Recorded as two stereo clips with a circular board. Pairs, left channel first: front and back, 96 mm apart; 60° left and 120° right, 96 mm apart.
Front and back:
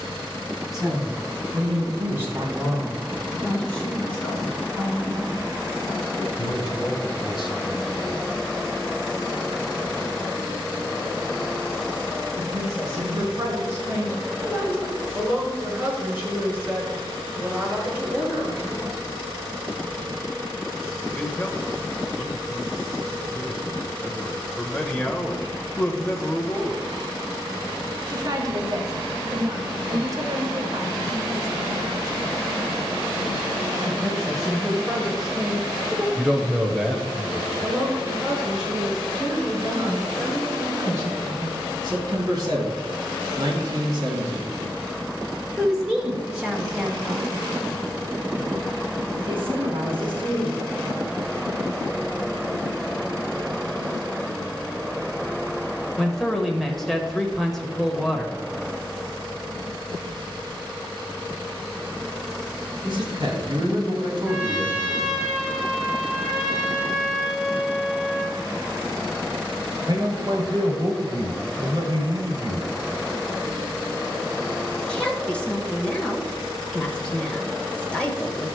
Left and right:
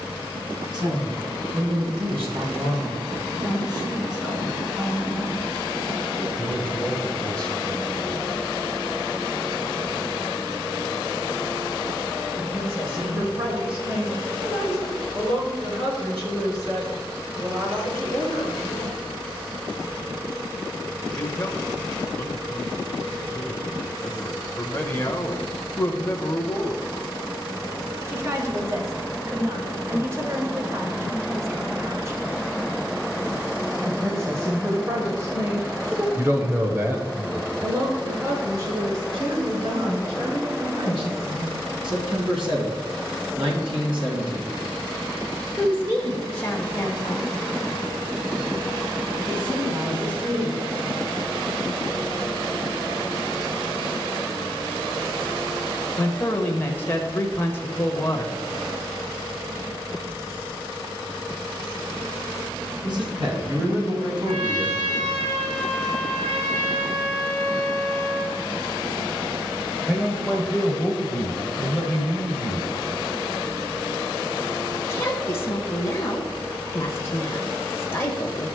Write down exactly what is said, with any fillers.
像跟历史当中当时草当我我我We're trying to explain, you know, along with her husband, she knew that when I got to order. It comes for many hours. We'll never reward. She tried to resist, could not, and he took her into the car and placed her on the chair. We're trying to explain. You don't know that. Along with her husband, she was keenly done turning attention. September seventh, nineteen seventeen. Who's me? Shouted Grandpa. It symbolizes duty. When thoroughly mixed, add three pints of cold water. Missus Pett, you remember what I told you yesterday? I don't quite get a hold of you, and let me lead you. Can't be smoking now, asked Nan, stifled with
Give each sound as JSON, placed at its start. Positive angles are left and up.
{"t": 0.7, "sound": "a woman speaking", "azimuth_deg": -90, "distance_m": 2.5}
{"t": 3.3, "sound": "a woman speaking", "azimuth_deg": -75, "distance_m": 3.5}
{"t": 6.4, "sound": "a man speaking", "azimuth_deg": -20, "distance_m": 2.0}
{"t": 12.4, "sound": "a woman speaking", "azimuth_deg": -120, "distance_m": 3.5}
{"t": 15.1, "sound": "a woman speaking", "azimuth_deg": -110, "distance_m": 4.0}
{"t": 21.2, "sound": "a man speaking", "azimuth_deg": 40, "distance_m": 0.8}
{"t": 28.1, "sound": "a woman speaking", "azimuth_deg": -165, "distance_m": 1.4}
{"t": 33.9, "sound": "a woman speaking", "azimuth_deg": -95, "distance_m": 1.1}
{"t": 36.2, "sound": "a man speaking", "azimuth_deg": -105, "distance_m": 1.1}
{"t": 37.6, "sound": "a woman speaking", "azimuth_deg": -105, "distance_m": 1.4}
{"t": 39.1, "sound": "a woman speaking", "azimuth_deg": -120, "distance_m": 2.5}
{"t": 41.8, "sound": "a man speaking", "azimuth_deg": -140, "distance_m": 2.5}
{"t": 45.6, "sound": "a woman speaking", "azimuth_deg": 105, "distance_m": 1.1}
{"t": 49.3, "sound": "a woman speaking", "azimuth_deg": -155, "distance_m": 3.0}
{"t": 56.0, "sound": "a man speaking", "azimuth_deg": 85, "distance_m": 1.0}
{"t": 62.8, "sound": "a man speaking", "azimuth_deg": -145, "distance_m": 2.5}
{"t": 64.2, "sound": "a trumpet", "azimuth_deg": -100, "distance_m": 3.5}
{"t": 69.9, "sound": "a man speaking", "azimuth_deg": 160, "distance_m": 1.6}
{"t": 74.8, "sound": "a woman speaking", "azimuth_deg": 60, "distance_m": 0.9}